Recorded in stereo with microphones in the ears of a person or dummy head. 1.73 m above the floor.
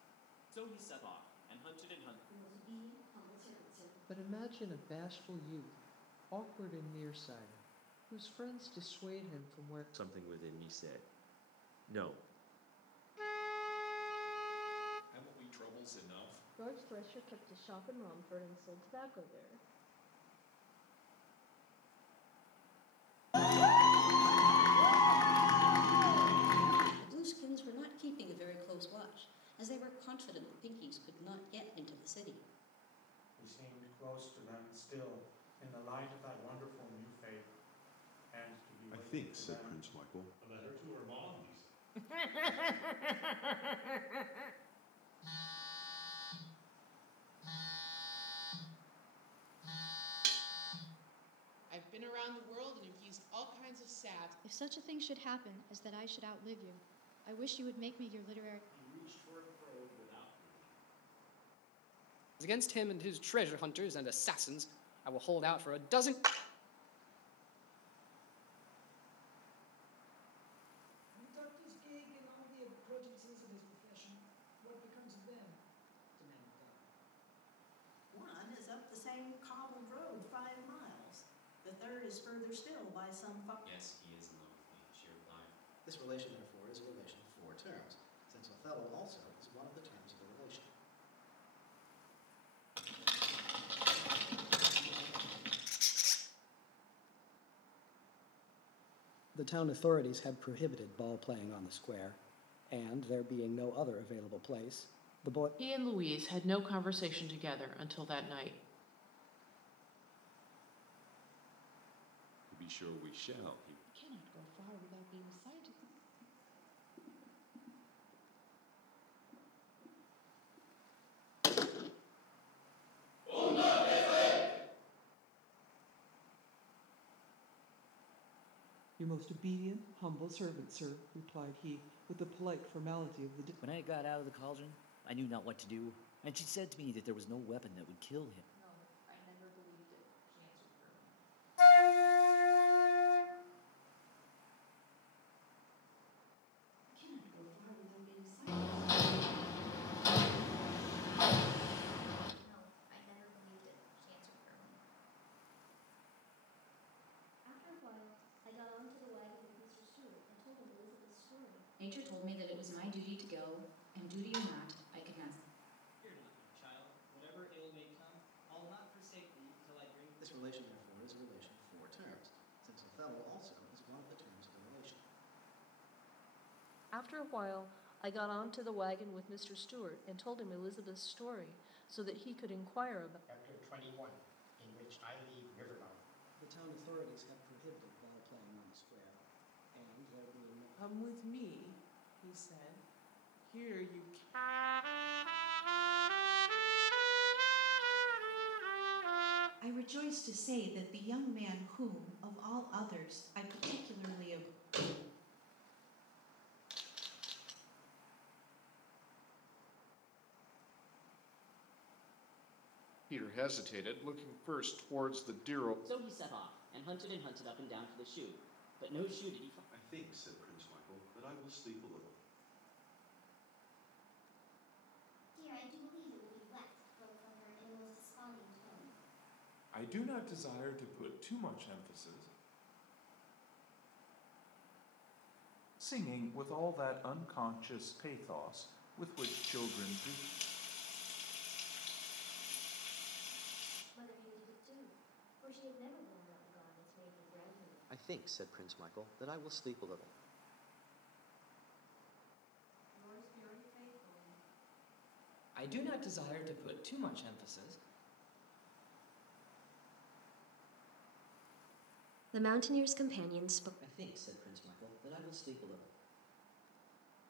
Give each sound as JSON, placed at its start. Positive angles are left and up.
{"t": 0.5, "sound": "a man speaking", "side_deg": 40, "distance_m": 2.5}
{"t": 2.3, "sound": "a woman speaking", "side_deg": -25, "distance_m": 4.5}
{"t": 4.1, "sound": "a woman speaking", "side_deg": 0, "distance_m": 0.9}
{"t": 9.9, "sound": "a man speaking", "side_deg": -65, "distance_m": 0.7}
{"t": 13.2, "sound": "a flute", "side_deg": -5, "distance_m": 0.5}
{"t": 15.1, "sound": "a man speaking", "side_deg": 75, "distance_m": 3.5}
{"t": 16.6, "sound": "a woman speaking", "side_deg": -10, "distance_m": 1.3}
{"t": 23.3, "sound": "a clap", "side_deg": 30, "distance_m": 2.0}
{"t": 27.0, "sound": "a woman speaking", "side_deg": 55, "distance_m": 3.0}
{"t": 33.4, "sound": "a man speaking", "side_deg": 20, "distance_m": 6.5}
{"t": 38.9, "sound": "a man speaking", "side_deg": 45, "distance_m": 1.0}
{"t": 40.4, "sound": "a man speaking", "side_deg": -35, "distance_m": 5.0}
{"t": 42.0, "sound": "laughter", "side_deg": 5, "distance_m": 1.9}
{"t": 45.2, "sound": "a phone buzzing", "side_deg": 25, "distance_m": 2.5}
{"t": 50.2, "sound": "dishes clattering", "side_deg": -50, "distance_m": 1.3}
{"t": 51.7, "sound": "a woman speaking", "side_deg": -50, "distance_m": 1.8}
{"t": 54.4, "sound": "a woman speaking", "side_deg": -50, "distance_m": 0.8}
{"t": 58.7, "sound": "a man speaking", "side_deg": -5, "distance_m": 5.0}
{"t": 62.4, "sound": "a man speaking", "side_deg": 50, "distance_m": 0.6}
{"t": 66.2, "sound": "a clap", "side_deg": -15, "distance_m": 1.1}
{"t": 71.1, "sound": "a man speaking", "side_deg": -45, "distance_m": 5.0}
{"t": 78.1, "sound": "a woman speaking", "side_deg": 80, "distance_m": 4.5}
{"t": 83.7, "sound": "a man speaking", "side_deg": 70, "distance_m": 7.0}
{"t": 85.9, "sound": "a man speaking", "side_deg": 70, "distance_m": 4.5}
{"t": 92.8, "sound": "typing on a keyboard", "side_deg": -15, "distance_m": 3.0}
{"t": 95.7, "sound": "a squeak", "side_deg": 65, "distance_m": 1.5}
{"t": 99.3, "sound": "a man speaking", "side_deg": 35, "distance_m": 0.5}
{"t": 105.6, "sound": "a woman speaking", "side_deg": -5, "distance_m": 1.4}
{"t": 112.5, "sound": "a man speaking", "side_deg": -70, "distance_m": 0.9}
{"t": 113.9, "sound": "a woman speaking", "side_deg": -40, "distance_m": 1.9}
{"t": 115.8, "sound": "boiling", "side_deg": 0, "distance_m": 1.5}
{"t": 121.4, "sound": "a gunshot", "side_deg": 15, "distance_m": 0.9}
{"t": 123.3, "sound": "a shout", "side_deg": 45, "distance_m": 7.0}
{"t": 129.0, "sound": "a woman speaking", "side_deg": -35, "distance_m": 0.6}
{"t": 133.6, "sound": "a man speaking", "side_deg": 50, "distance_m": 0.5}
{"t": 138.5, "sound": "a woman speaking", "side_deg": -15, "distance_m": 5.0}
{"t": 141.6, "sound": "a flute", "side_deg": 80, "distance_m": 1.9}
{"t": 146.9, "sound": "a woman speaking", "side_deg": -40, "distance_m": 6.5}
{"t": 148.5, "sound": "hammering", "side_deg": 15, "distance_m": 1.7}
{"t": 152.4, "sound": "a woman speaking", "side_deg": 80, "distance_m": 7.5}
{"t": 157.4, "sound": "a woman speaking", "side_deg": -35, "distance_m": 3.0}
{"t": 161.8, "sound": "a woman speaking", "side_deg": -50, "distance_m": 4.5}
{"t": 164.3, "sound": "tapping", "side_deg": -70, "distance_m": 3.0}
{"t": 166.0, "sound": "a man speaking", "side_deg": 45, "distance_m": 10.0}
{"t": 170.2, "sound": "a man speaking", "side_deg": -85, "distance_m": 2.5}
{"t": 176.9, "sound": "a woman speaking", "side_deg": 0, "distance_m": 1.2}
{"t": 183.3, "sound": "a man speaking", "side_deg": 5, "distance_m": 9.0}
{"t": 186.4, "sound": "a man speaking", "side_deg": -70, "distance_m": 1.8}
{"t": 190.8, "sound": "a woman speaking", "side_deg": 65, "distance_m": 2.0}
{"t": 194.3, "sound": "a trumpet", "side_deg": -70, "distance_m": 0.6}
{"t": 199.6, "sound": "a woman speaking", "side_deg": -40, "distance_m": 2.5}
{"t": 203.5, "sound": "a door slam", "side_deg": -80, "distance_m": 4.5}
{"t": 206.7, "sound": "a camera shutter", "side_deg": -5, "distance_m": 1.9}
{"t": 213.1, "sound": "a man speaking", "side_deg": 10, "distance_m": 1.1}
{"t": 215.8, "sound": "a man speaking", "side_deg": -30, "distance_m": 1.1}
{"t": 219.7, "sound": "a man speaking", "side_deg": 0, "distance_m": 4.0}
{"t": 225.3, "sound": "a woman speaking", "side_deg": 35, "distance_m": 5.0}
{"t": 229.7, "sound": "a man speaking", "side_deg": 55, "distance_m": 2.0}
{"t": 235.8, "sound": "a man speaking", "side_deg": 25, "distance_m": 1.6}
{"t": 239.2, "sound": "frying", "side_deg": 45, "distance_m": 1.7}
{"t": 243.9, "sound": "a woman speaking", "side_deg": 20, "distance_m": 7.0}
{"t": 247.9, "sound": "a man speaking", "side_deg": -25, "distance_m": 0.7}
{"t": 252.9, "sound": "a woman speaking", "side_deg": 70, "distance_m": 9.5}
{"t": 255.6, "sound": "a man speaking", "side_deg": 55, "distance_m": 2.5}
{"t": 262.3, "sound": "a woman speaking", "side_deg": -85, "distance_m": 0.8}
{"t": 263.8, "sound": "a man speaking", "side_deg": -60, "distance_m": 3.0}